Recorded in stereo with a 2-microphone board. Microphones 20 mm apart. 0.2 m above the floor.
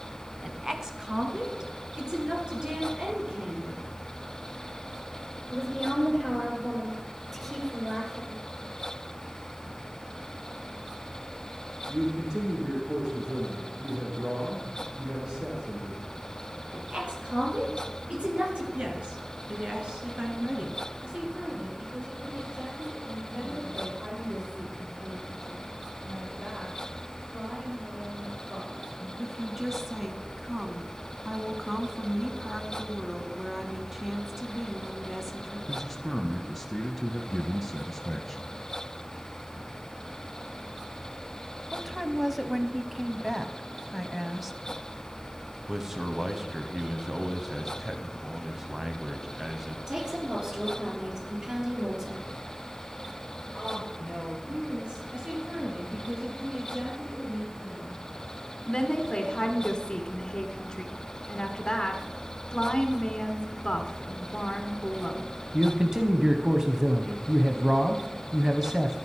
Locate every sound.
0.4 s a woman speaking: 15° right (ahead or behind), 1.5 m; by 3.8 s 50° right (ahead or behind), 5.5 m
5.5 s a woman speaking: centre (ahead or behind), 5 m
11.9 s a man speaking: 40° right (ahead or behind), 7.5 m
16.7 s a woman speaking: 75° right (ahead or behind), 5 m
18.7 s a woman speaking: 60° right (ahead or behind), 3 m
21.0 s a woman speaking: 60° right (ahead or behind), 5 m
23.3 s a woman speaking: 40° right (ahead or behind), 7.5 m
29.2 s a woman speaking: 10° right (ahead or behind), 2 m
35.7 s a man speaking: 5° left (ahead or behind), 1.0 m
41.7 s a woman speaking: 5° right (ahead or behind), 1.0 m
45.7 s a man speaking: 15° right (ahead or behind), 1.0 m
49.9 s a woman speaking: 35° right (ahead or behind), 5.5 m
53.5 s a woman speaking: 65° right (ahead or behind), 6.5 m
55.1 s a woman speaking: 40° right (ahead or behind), 4 m
58.7 s a woman speaking: 45° left (ahead or behind), 1.7 m
65.5 s a man speaking: 25° right (ahead or behind), 1.1 m